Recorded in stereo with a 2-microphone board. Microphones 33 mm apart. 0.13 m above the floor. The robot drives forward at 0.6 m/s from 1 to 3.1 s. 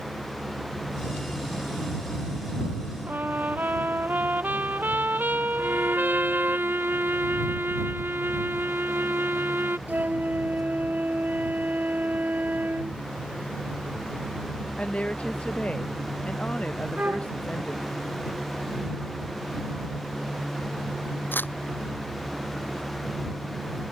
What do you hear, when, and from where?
3.1 s a trumpet: 70° right (ahead or behind); by 6.6 s 65° right (ahead or behind)
5.6 s a violin: 85° right
9.9 s a flute: 60° right (ahead or behind)
14.8 s a woman speaking: 35° left (ahead or behind)
17.0 s a flute: 55° right (ahead or behind)
21.3 s crumpling: 70° left (ahead or behind)